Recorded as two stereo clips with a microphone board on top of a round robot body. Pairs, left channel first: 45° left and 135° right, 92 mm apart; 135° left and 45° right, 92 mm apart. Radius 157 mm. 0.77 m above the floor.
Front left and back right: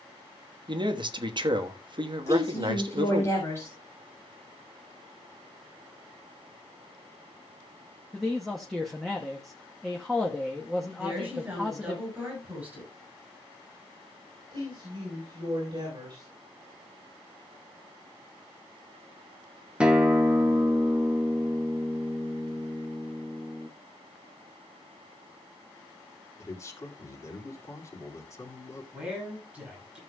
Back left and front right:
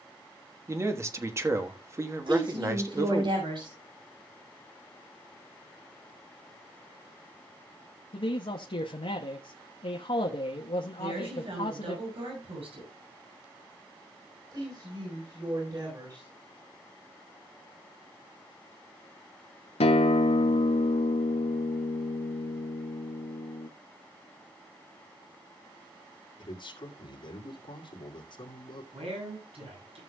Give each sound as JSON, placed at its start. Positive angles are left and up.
{"t": 0.7, "sound": "a man speaking", "azimuth_deg": -105, "distance_m": 1.5}
{"t": 2.3, "sound": "a woman speaking", "azimuth_deg": -15, "distance_m": 4.0}
{"t": 8.1, "sound": "a man speaking", "azimuth_deg": 135, "distance_m": 1.4}
{"t": 11.0, "sound": "a woman speaking", "azimuth_deg": -60, "distance_m": 8.5}
{"t": 14.5, "sound": "a woman speaking", "azimuth_deg": -90, "distance_m": 4.5}
{"t": 19.8, "sound": "a guitar", "azimuth_deg": 145, "distance_m": 0.7}
{"t": 26.4, "sound": "a man speaking", "azimuth_deg": 105, "distance_m": 2.5}
{"t": 28.9, "sound": "a man speaking", "azimuth_deg": -55, "distance_m": 6.5}